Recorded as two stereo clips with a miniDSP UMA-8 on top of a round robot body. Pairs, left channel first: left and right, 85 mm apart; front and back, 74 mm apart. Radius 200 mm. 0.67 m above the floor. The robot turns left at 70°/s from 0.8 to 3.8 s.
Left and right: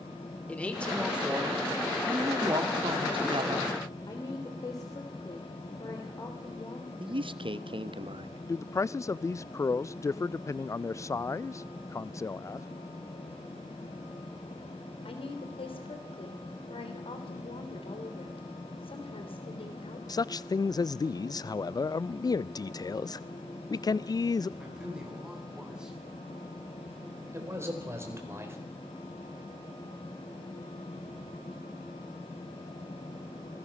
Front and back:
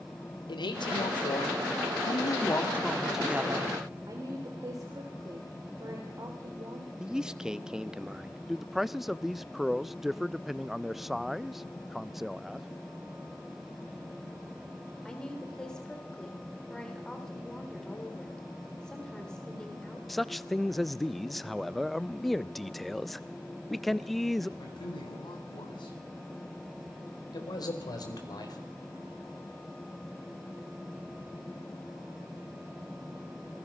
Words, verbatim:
In eighteen oh four, Henry walked home together. I knew the place perfectly, for I had often walked. Yeastcake came to mind. Do the prices of these pearls differ depending on their size? Conseil asked. I knew the place perfectly, for I had often wandered all over it, sometimes spending hours. Such things as these, however, are mere details. We can ease... It was a pleasant life.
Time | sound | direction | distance
0.5 | a man speaking | 15° left | 3.5 m
2.0 | a woman speaking | 15° right | 3 m
4.1 | a woman speaking | 135° left | 3 m
7.0 | a man speaking | 100° right | 1.2 m
8.5 | a man speaking | 95° left | 0.5 m
15.1 | a woman speaking | 80° left | 3.5 m
20.1 | a man speaking | 90° left | 0.6 m
24.6 | a man speaking | 10° right | 6 m
27.3 | a man speaking | 30° right | 4.5 m